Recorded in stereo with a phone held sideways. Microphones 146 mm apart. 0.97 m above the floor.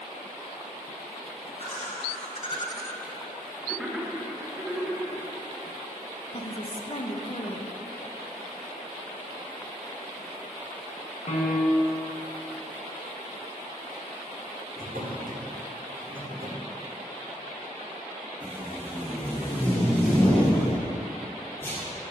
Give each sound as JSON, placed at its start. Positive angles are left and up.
{"t": 1.6, "sound": "laughter", "side_deg": 45, "distance_m": 1.1}
{"t": 6.3, "sound": "a woman speaking", "side_deg": 45, "distance_m": 0.7}
{"t": 11.3, "sound": "a piano", "side_deg": 60, "distance_m": 1.1}
{"t": 14.8, "sound": "a drawer", "side_deg": -75, "distance_m": 1.2}
{"t": 18.4, "sound": "tape being pulled", "side_deg": 15, "distance_m": 3.0}